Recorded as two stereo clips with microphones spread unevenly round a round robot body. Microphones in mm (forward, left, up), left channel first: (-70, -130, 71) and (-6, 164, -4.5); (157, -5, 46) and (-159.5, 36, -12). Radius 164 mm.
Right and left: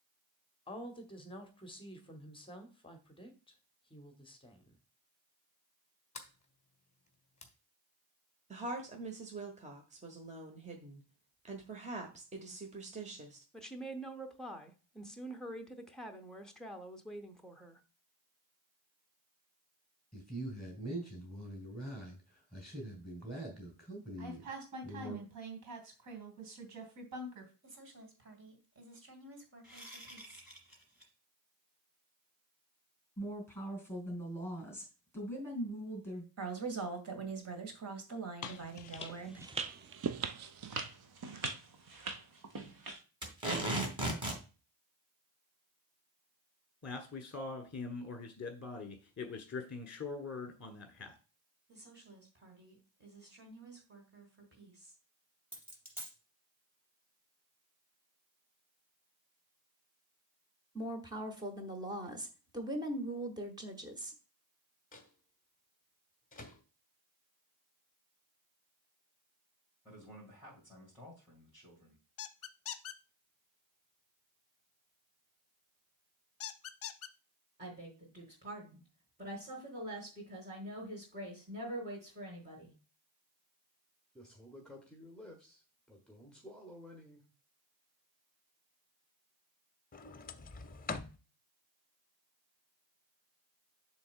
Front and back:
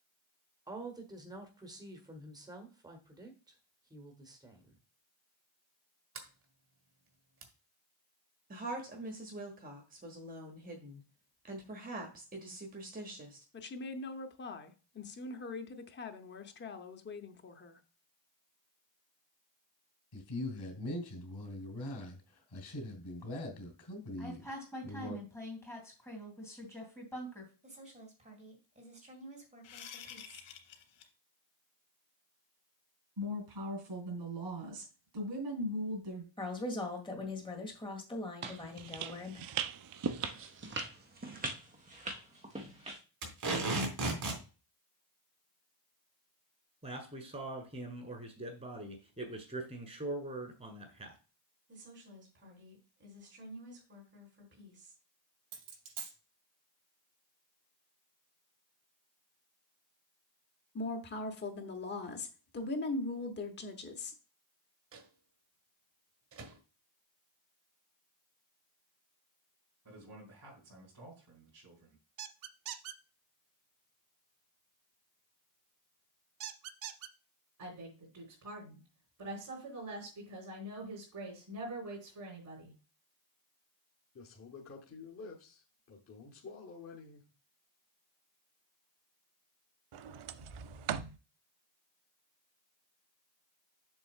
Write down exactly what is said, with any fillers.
All that does not proceed from himself, I predict, he will disdain. The heart of Missus Wilcox was alone hidden, and perhaps it is superstitious. But she made no reply, and soon hurried to the cabin where Estralla was waiting for her. If you had mentioned wanting a ride, I should have been glad to accompany you. I've passed my time in playing cat's cradle with Sir Geoffrey Bunker. The Socialist Party is a strenuous worker for peace. More powerful than the laws, the women ruled their... Charles resolved that when his brothers crossed the line dividing Delaware and... Last we saw of him or his dead body, it was drifting shoreward on that hat. The Socialist Party is a strenuous worker for peace. More powerful than the laws, the women ruled their judges. That is one of the habits I must alter in the children. I beg the Duke's pardon, but I suffer the less because I know his grace never waits for anybody. Just hold a cup to your lips, but don't swallow any.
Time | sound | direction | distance
0.7 | a woman speaking | 175° left | 1.2 m
6.2 | a sliding door | 175° right | 1.5 m
8.5 | a woman speaking | 125° left | 1.2 m
13.5 | a woman speaking | 20° left | 0.8 m
20.1 | a man speaking | 10° right | 3 m
24.2 | a woman speaking | 75° left | 2.5 m
27.6 | a woman speaking | 110° left | 2.5 m
29.6 | a whoosh | 10° right | 2.0 m
33.2 | a woman speaking | 170° left | 3.5 m
36.4 | a woman speaking | 70° left | 2 m
38.4 | footsteps | 125° right | 0.7 m
43.2 | tape being pulled | 150° left | 3 m
46.8 | a man speaking | 155° right | 1.5 m
51.7 | a woman speaking | 125° left | 3 m
55.5 | a dropped coin | 160° left | 4 m
60.8 | a woman speaking | 40° left | 1.3 m
64.9 | a microwave | 170° right | 1.2 m
69.8 | a man speaking | 155° left | 3.5 m
72.2 | a squeak | 145° right | 0.7 m
77.6 | a woman speaking | 140° left | 4 m
84.2 | a man speaking | 10° left | 1.2 m
89.9 | a sliding door | 165° right | 0.5 m